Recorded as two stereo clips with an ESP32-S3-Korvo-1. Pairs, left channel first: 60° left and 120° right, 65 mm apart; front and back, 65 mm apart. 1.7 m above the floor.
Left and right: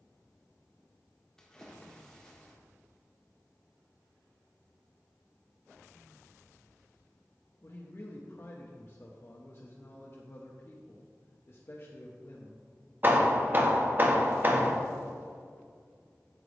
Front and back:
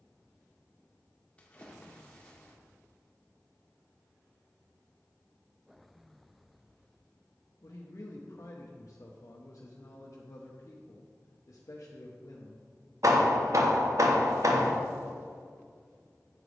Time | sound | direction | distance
1.4 | a splash | straight ahead | 1.3 m
7.6 | a man speaking | 20° left | 0.9 m
13.0 | hammering | 175° right | 1.0 m